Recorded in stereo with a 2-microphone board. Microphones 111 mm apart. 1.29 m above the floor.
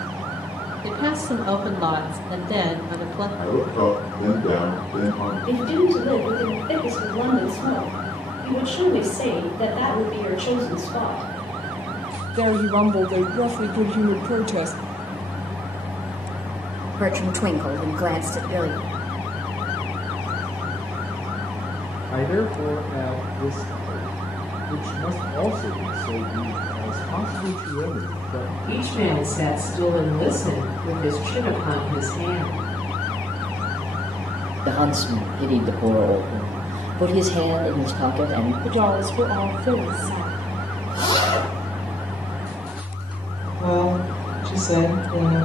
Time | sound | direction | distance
0.8 | a woman speaking | 35° right (ahead or behind) | 1.7 m
3.4 | a man speaking | 75° left (ahead or behind) | 2.5 m
5.5 | a woman speaking | 85° left | 6 m
12.4 | a woman speaking | 70° right (ahead or behind) | 0.9 m
17.0 | a woman speaking | 20° right (ahead or behind) | 1.4 m
22.1 | a man speaking | 25° left (ahead or behind) | 1.2 m
28.7 | a woman speaking | 30° left (ahead or behind) | 8 m
34.6 | a man speaking | 80° right | 1.6 m
38.6 | a woman speaking | 85° right | 1.9 m
40.9 | a zipper | 40° left (ahead or behind) | 9.5 m
43.6 | a woman speaking | 65° left (ahead or behind) | 4.5 m